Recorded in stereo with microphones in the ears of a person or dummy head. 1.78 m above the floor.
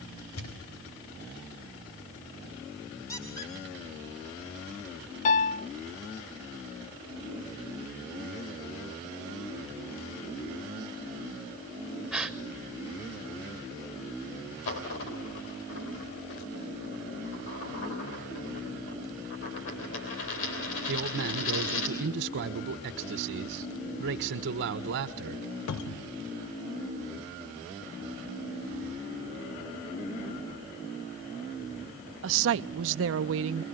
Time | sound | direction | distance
0.4 | a thud | 75° left (ahead or behind) | 4.5 m
3.1 | a squeak | 15° left (ahead or behind) | 3.5 m
5.2 | a piano | 35° left (ahead or behind) | 0.5 m
12.1 | a gasp | centre (ahead or behind) | 1.0 m
14.7 | a dropped coin | 60° left (ahead or behind) | 4 m
20.9 | a man speaking | 60° right (ahead or behind) | 1.5 m
25.7 | a cupboard door | 85° left | 0.6 m
32.2 | a woman speaking | 80° right | 0.7 m